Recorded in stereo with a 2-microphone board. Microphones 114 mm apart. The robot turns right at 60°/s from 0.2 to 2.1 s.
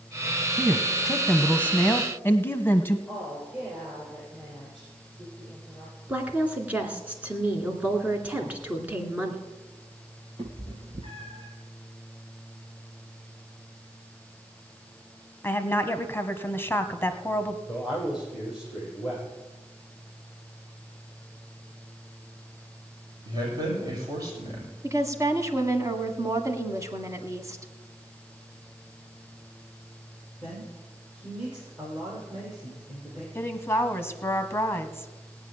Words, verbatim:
Here, take them, little snail, and give them to. Oh, get out of it, Matt, Vicky interrupted. Blackmail suggests to me a vulgar attempt to obtain money. I have not yet recovered from the shock of that horrible... So I will skin straight wet. You had been a forced man. Because Spanish women are worth more than English women, at least. Then he mixed a lot of medicines in the bed. Getting flowers for our brides.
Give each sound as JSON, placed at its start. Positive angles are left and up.
{"t": 0.6, "sound": "a man speaking", "side_deg": -10, "distance_m": 1.1}
{"t": 3.1, "sound": "a woman speaking", "side_deg": -5, "distance_m": 5.5}
{"t": 6.1, "sound": "a woman speaking", "side_deg": -15, "distance_m": 2.5}
{"t": 10.4, "sound": "a cat meowing", "side_deg": -55, "distance_m": 2.0}
{"t": 15.4, "sound": "a woman speaking", "side_deg": 20, "distance_m": 1.0}
{"t": 17.7, "sound": "a man speaking", "side_deg": -5, "distance_m": 8.5}
{"t": 23.2, "sound": "a man speaking", "side_deg": -30, "distance_m": 7.0}
{"t": 24.8, "sound": "a woman speaking", "side_deg": -25, "distance_m": 1.6}
{"t": 30.4, "sound": "a man speaking", "side_deg": -10, "distance_m": 5.5}
{"t": 33.4, "sound": "a woman speaking", "side_deg": 25, "distance_m": 1.2}